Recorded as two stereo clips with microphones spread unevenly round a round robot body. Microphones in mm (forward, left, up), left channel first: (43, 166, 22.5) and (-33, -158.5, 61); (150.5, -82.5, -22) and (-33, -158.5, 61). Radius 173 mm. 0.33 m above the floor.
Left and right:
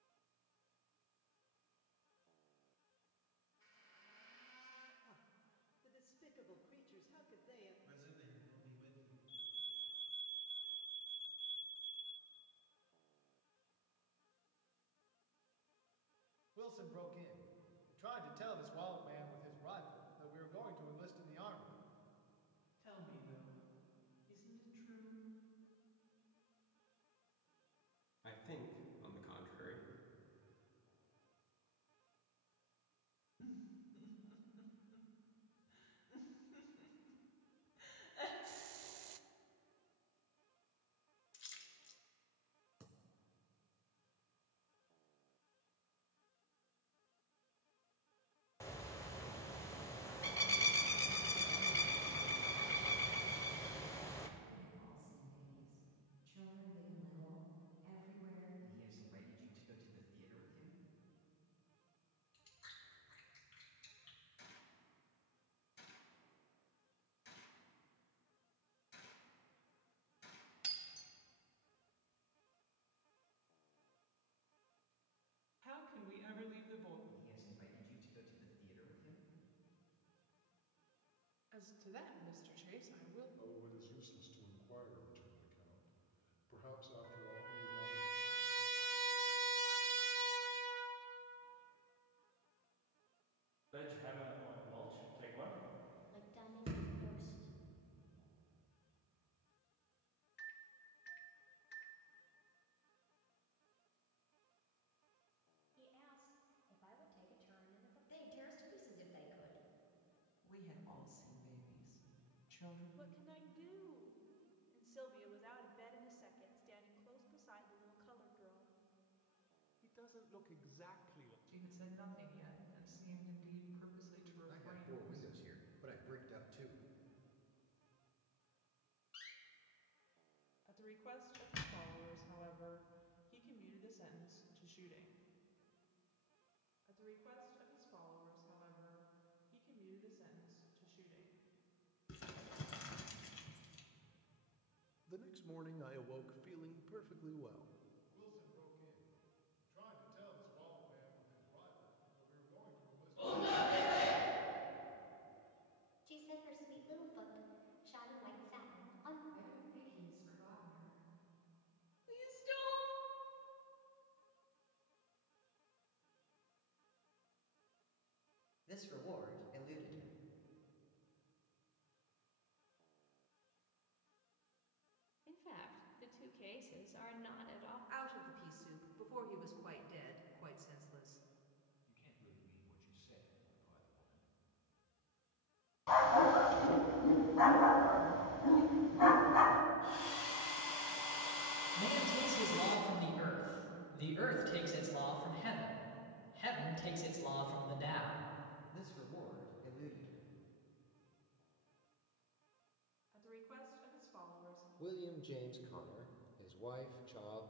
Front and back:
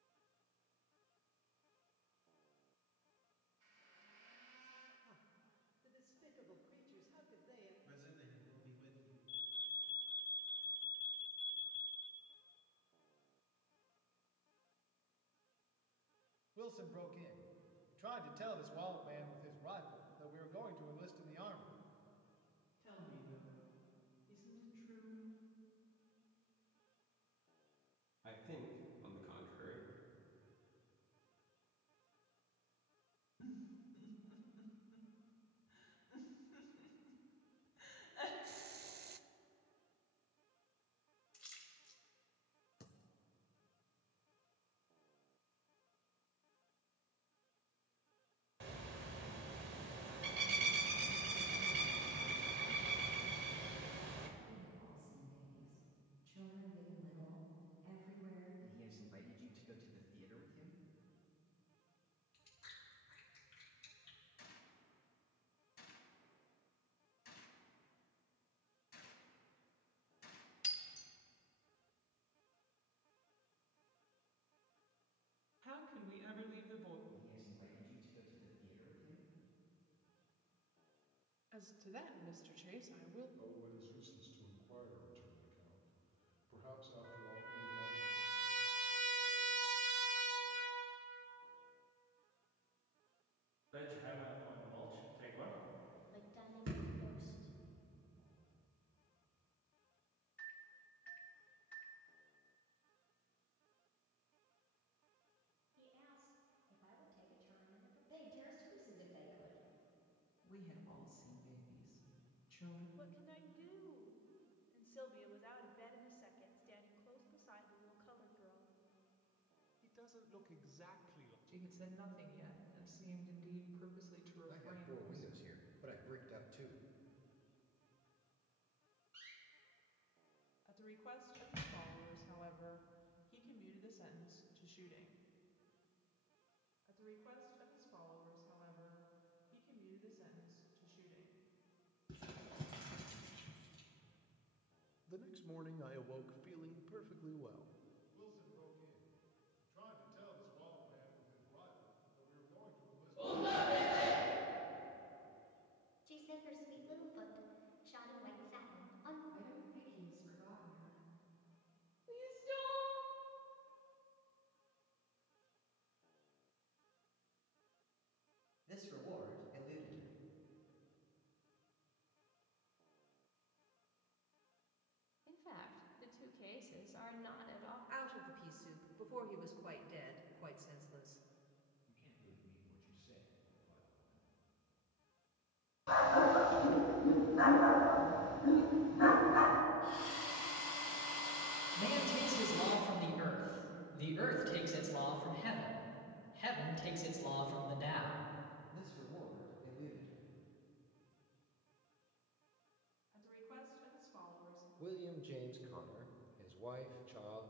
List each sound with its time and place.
3.6 s a squeak: 160° left, 2.5 m
5.0 s a man speaking: 100° left, 1.1 m
7.8 s a man speaking: 145° right, 5.5 m
9.3 s an alarm: 50° left, 4.5 m
16.6 s a man speaking: 100° right, 1.8 m
22.8 s a woman speaking: 95° left, 4.5 m
28.2 s a man speaking: 130° left, 2 m
33.4 s a giggle: 15° left, 3 m
38.4 s a hiss: 100° right, 0.6 m
41.3 s a splash: 75° left, 0.9 m
42.8 s a dropped coin: 20° right, 1.4 m
48.6 s a bird: 150° left, 0.9 m
54.4 s a woman speaking: 145° right, 5 m
58.6 s a man speaking: 85° right, 3 m
62.3 s chewing: 35° left, 3.5 m
64.4 s a gunshot: 25° left, 1.3 m
70.6 s breaking glass: 15° right, 1.6 m
75.6 s a woman speaking: 135° right, 2.5 m
77.1 s a man speaking: 120° left, 2 m
81.5 s a woman speaking: 95° right, 2.0 m
83.4 s a man speaking: 120° left, 1.8 m
87.0 s a trumpet: 175° left, 2 m
93.7 s hammering: 175° right, 4 m
96.1 s a woman speaking: 30° left, 1.7 m
100.4 s a microwave: 65° left, 0.8 m
105.8 s a woman speaking: 155° left, 1.8 m
108.1 s a woman speaking: 115° left, 2.5 m
110.4 s a woman speaking: 75° left, 2 m
113.0 s a woman speaking: straight ahead, 1.6 m
119.8 s a man speaking: 20° left, 0.9 m
121.5 s a woman speaking: 110° right, 5 m
124.5 s a man speaking: 105° right, 1.3 m
129.1 s a door slam: 105° left, 1.0 m
130.7 s a woman speaking: 20° left, 1.2 m
136.8 s a woman speaking: 155° right, 1.5 m
142.1 s crumpling: 115° left, 1.2 m
145.1 s a man speaking: straight ahead, 0.8 m
148.1 s a man speaking: 165° right, 3 m
153.2 s a shout: 105° left, 4 m
156.1 s a woman speaking: 40° left, 3.5 m
159.3 s a woman speaking: 155° right, 5 m
162.1 s crying: 130° left, 1.0 m
168.7 s a man speaking: 130° left, 2 m
175.3 s a woman speaking: 30° left, 1.2 m
177.9 s a woman speaking: 105° right, 1.4 m
181.9 s a man speaking: 85° left, 3 m
185.9 s a dog barking: 50° left, 1.4 m
189.8 s a hair dryer: 40° left, 2.5 m
191.8 s a man speaking: 25° left, 3 m
198.7 s a man speaking: 115° left, 1.6 m
203.1 s a woman speaking: 170° left, 3.5 m
204.8 s a man speaking: 65° left, 0.9 m